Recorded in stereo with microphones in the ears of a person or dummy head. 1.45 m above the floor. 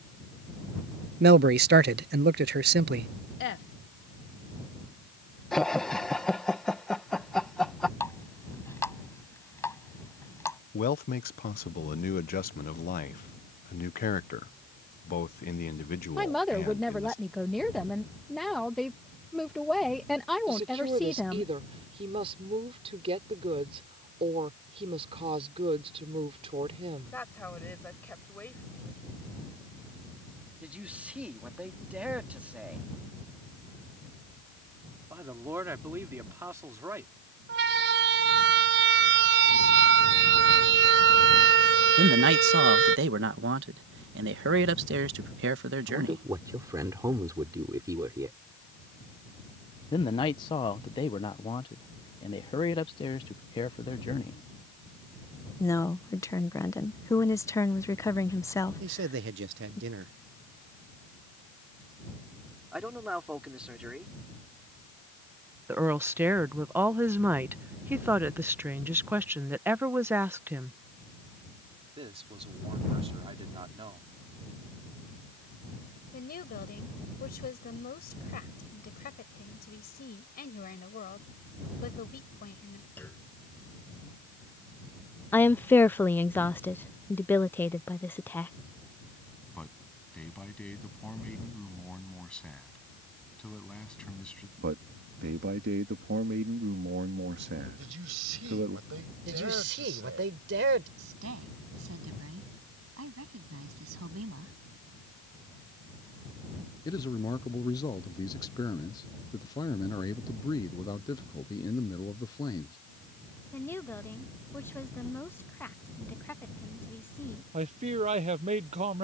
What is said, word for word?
Melbury started and looked at her simply. F. Wealth makes possible a new adjustment of life, a new character, both in the individual. My mother would never let me go near them, and now they've moved away, and I won't ever see them. Either he must move to get the goods, or he must cause goods to move toward him. That's how it is. I've kept away from you. Did you see what they dared to say? By the Lord, I believe the apostle's right. Then the knights saw that they were not wanted, and they hurried upstairs to prepare for their journey. I wonder what your friend Holmes would do if he were here. Then the knights saw that they were not wanted, and they hurried upstairs to prepare for their journey. No, returned Brandon, who in his turn was recovering himself. He said they had just had dinner. I don't allow folk in the surgery. The Earl stared with all his might. He thought it the strangest question that ever was asked him. This was a war mercer I did not know. The new building, which was the most cracked and decrepit thing to be seen anywhere in the world, was a weak point in it. I am fearfully exhausted and debilitated by this attack. But day by day the poor maiden grew more and more sad, till at last her mistress... But day by day the poor maiden grew more and more sad. Did you see till what they Did you see what they dared to stay? Said Debray. I recognize this Hobima. It is a remarkable result of these experiments that the firemen are able to breathe without difficulty in the middle of the flames. The new building, which was the most cracked and decrepit thing to be seen. I fear I have made Comrade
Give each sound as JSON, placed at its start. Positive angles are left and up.
{"t": 1.2, "sound": "a man speaking", "side_deg": -50}
{"t": 3.4, "sound": "a woman speaking", "side_deg": 55}
{"t": 5.5, "sound": "laughter", "side_deg": 0}
{"t": 8.0, "sound": "a running tap", "side_deg": 10}
{"t": 10.7, "sound": "a man speaking", "side_deg": 40}
{"t": 16.2, "sound": "a woman speaking", "side_deg": -5}
{"t": 20.5, "sound": "a woman speaking", "side_deg": -35}
{"t": 27.1, "sound": "a woman speaking", "side_deg": 5}
{"t": 30.6, "sound": "a man speaking", "side_deg": -10}
{"t": 35.1, "sound": "a man speaking", "side_deg": -15}
{"t": 37.5, "sound": "a siren", "side_deg": -65}
{"t": 42.0, "sound": "a man speaking", "side_deg": -65}
{"t": 45.9, "sound": "a man speaking", "side_deg": -20}
{"t": 49.9, "sound": "a man speaking", "side_deg": 25}
{"t": 55.6, "sound": "a woman speaking", "side_deg": 15}
{"t": 58.8, "sound": "a man speaking", "side_deg": -65}
{"t": 62.7, "sound": "a man speaking", "side_deg": -10}
{"t": 65.7, "sound": "a woman speaking", "side_deg": -10}
{"t": 72.0, "sound": "a man speaking", "side_deg": -30}
{"t": 76.1, "sound": "a woman speaking", "side_deg": 45}
{"t": 83.0, "sound": "a clunk", "side_deg": 10}
{"t": 85.3, "sound": "a woman speaking", "side_deg": 10}
{"t": 89.5, "sound": "a man speaking", "side_deg": 0}
{"t": 94.6, "sound": "a man speaking", "side_deg": -60}
{"t": 97.8, "sound": "a man speaking", "side_deg": -90}
{"t": 99.3, "sound": "a man speaking", "side_deg": -70}
{"t": 101.0, "sound": "a woman speaking", "side_deg": -85}
{"t": 106.8, "sound": "a man speaking", "side_deg": 15}
{"t": 113.5, "sound": "a woman speaking", "side_deg": 10}
{"t": 117.5, "sound": "a man speaking", "side_deg": -40}